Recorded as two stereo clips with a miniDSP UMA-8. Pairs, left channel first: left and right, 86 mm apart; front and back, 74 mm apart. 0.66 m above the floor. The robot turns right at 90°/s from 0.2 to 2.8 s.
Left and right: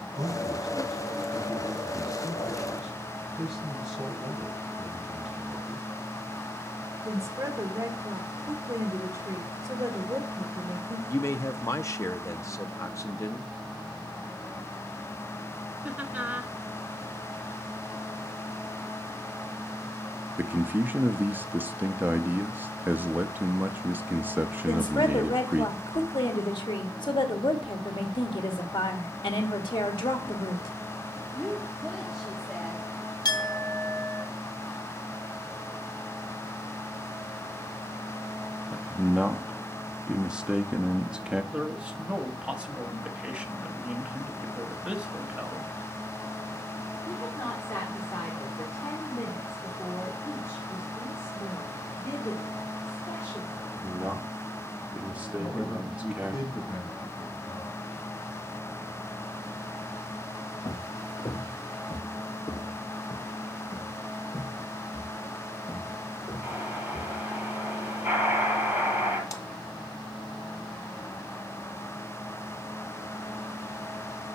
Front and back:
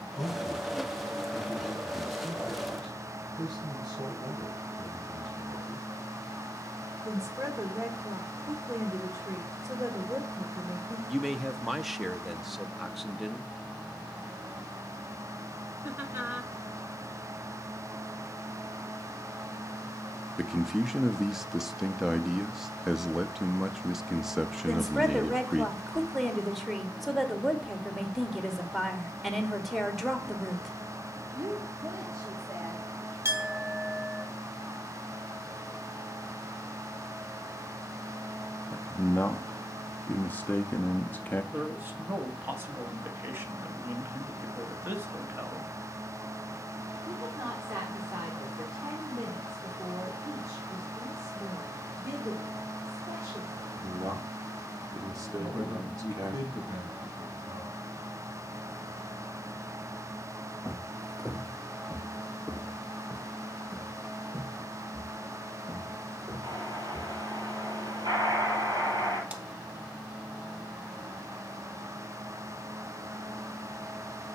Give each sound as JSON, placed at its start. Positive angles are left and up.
{"t": 0.2, "sound": "a man speaking", "azimuth_deg": -50, "distance_m": 3.5}
{"t": 7.0, "sound": "a woman speaking", "azimuth_deg": -140, "distance_m": 1.6}
{"t": 11.1, "sound": "a man speaking", "azimuth_deg": 95, "distance_m": 0.6}
{"t": 15.8, "sound": "laughter", "azimuth_deg": -150, "distance_m": 1.3}
{"t": 20.4, "sound": "a man speaking", "azimuth_deg": -105, "distance_m": 0.5}
{"t": 24.7, "sound": "a woman speaking", "azimuth_deg": 90, "distance_m": 1.8}
{"t": 31.3, "sound": "a woman speaking", "azimuth_deg": -175, "distance_m": 1.5}
{"t": 33.2, "sound": "a clink", "azimuth_deg": 130, "distance_m": 3.0}
{"t": 38.7, "sound": "a man speaking", "azimuth_deg": -25, "distance_m": 0.5}
{"t": 41.5, "sound": "a man speaking", "azimuth_deg": -160, "distance_m": 1.4}
{"t": 47.1, "sound": "a woman speaking", "azimuth_deg": 140, "distance_m": 2.0}
{"t": 53.6, "sound": "a man speaking", "azimuth_deg": -160, "distance_m": 1.9}
{"t": 55.4, "sound": "a man speaking", "azimuth_deg": 135, "distance_m": 5.5}
{"t": 60.6, "sound": "footsteps", "azimuth_deg": 70, "distance_m": 1.4}
{"t": 66.4, "sound": "an explosion", "azimuth_deg": -160, "distance_m": 6.5}
{"t": 69.3, "sound": "a splash", "azimuth_deg": 120, "distance_m": 1.2}